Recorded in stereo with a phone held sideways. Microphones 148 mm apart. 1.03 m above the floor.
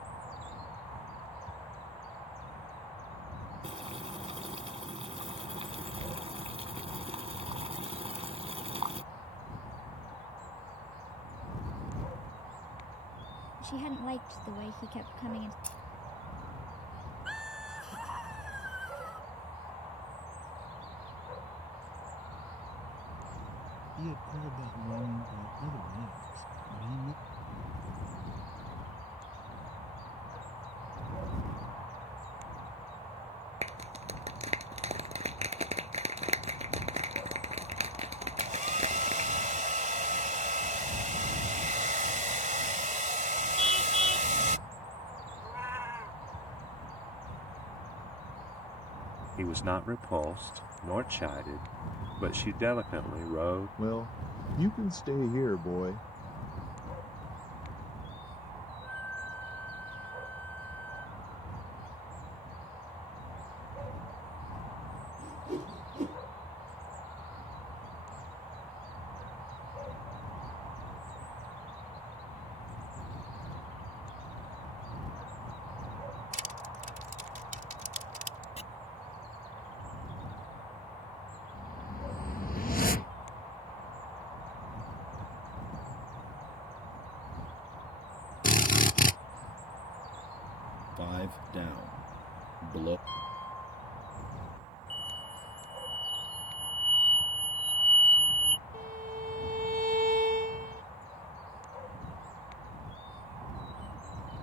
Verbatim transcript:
She hadn't liked the way he kept coming in. He had called that warning by other names, but he knew. He was not repulsed, nor chided, but she delicately rode. Well, you can stay here, boy. Five down. Below.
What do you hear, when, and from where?
3.6 s boiling: 45° right (ahead or behind)
13.6 s a woman speaking: 55° left (ahead or behind)
15.6 s keys jangling: 10° left (ahead or behind)
17.2 s laughter: 5° right (ahead or behind)
24.0 s a man speaking: 55° right (ahead or behind)
33.6 s a clap: 45° right (ahead or behind)
38.4 s a hair dryer: 60° right (ahead or behind)
43.6 s a car horn: centre (ahead or behind)
45.4 s a cat meowing: 15° right (ahead or behind)
49.4 s a man speaking: 15° right (ahead or behind)
53.8 s a man speaking: 25° left (ahead or behind)
58.8 s a flute: 10° left (ahead or behind)
65.2 s a whoosh: 60° right (ahead or behind)
76.3 s crushing: 60° right (ahead or behind)
78.6 s chopping: 45° left (ahead or behind)
81.5 s a whoosh: 75° left (ahead or behind)
88.4 s a drill: 65° left (ahead or behind)
91.0 s a man speaking: 70° right (ahead or behind)
93.1 s a piano: 15° left (ahead or behind)
94.9 s an explosion: 55° left (ahead or behind)
98.7 s a violin: 65° right (ahead or behind)